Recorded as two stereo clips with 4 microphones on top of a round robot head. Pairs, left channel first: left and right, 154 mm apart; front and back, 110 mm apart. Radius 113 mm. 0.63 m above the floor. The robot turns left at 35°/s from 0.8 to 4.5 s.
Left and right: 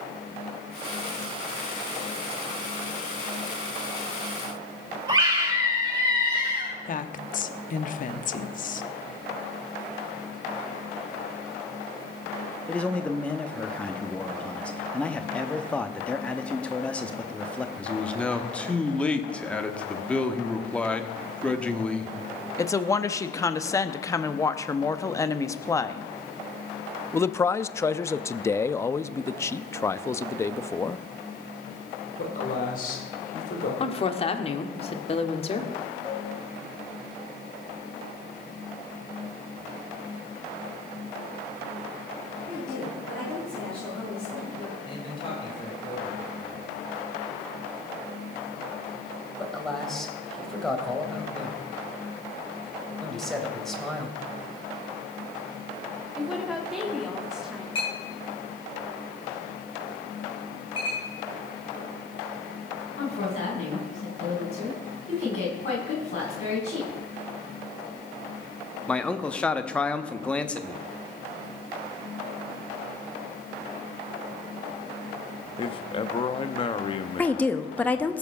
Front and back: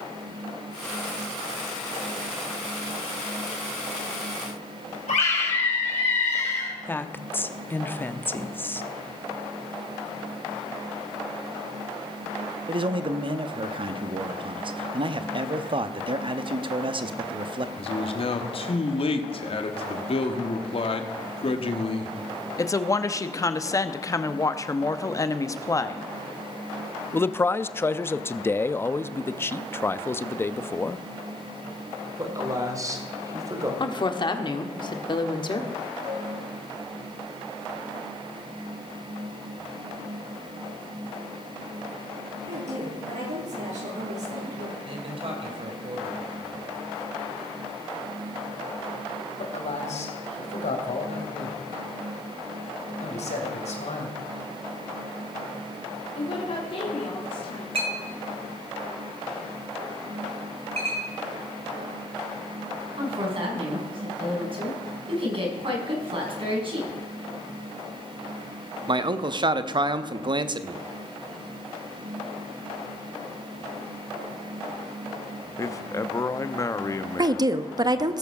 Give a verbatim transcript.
Facts and fancies. It is only the men of her kind who war upon us, and I have ever thought that their attitude toward us is but to reflect the It was now too late to add it to the bill, he replied, grudgingly. It's a wonder she'd condescend to come and watch her mortal enemies play. Will the prized treasures of today always be the cheap trifles of the day before? But alas, he forgot. On Fourth Avenue, said Billy Windsor. Very cheap. My uncle shot a triumphant glance at me. If ever I marry a man. I do, but I don't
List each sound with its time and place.
5.1 s a scream: 25° right, 5 m
6.9 s a woman speaking: 70° left, 0.9 m
12.7 s a man speaking: 170° left, 0.8 m
17.8 s a man speaking: 10° left, 1.4 m
22.6 s a woman speaking: 35° left, 0.9 m
27.1 s a man speaking: 40° left, 0.5 m
32.2 s a man speaking: 125° left, 2.5 m
33.8 s a woman speaking: 40° left, 1.6 m
36.0 s a cowbell: 150° left, 8 m
42.5 s a woman speaking: 175° left, 8.5 m
44.9 s a man speaking: 150° left, 3.5 m
49.4 s a man speaking: 5° left, 3 m
56.2 s a woman speaking: 5° right, 1.7 m
57.8 s a clink: 155° left, 5 m
63.0 s a woman speaking: 145° left, 5 m
68.9 s a man speaking: 170° left, 0.7 m
75.6 s a man speaking: 50° left, 0.7 m
77.2 s a woman speaking: 165° left, 0.7 m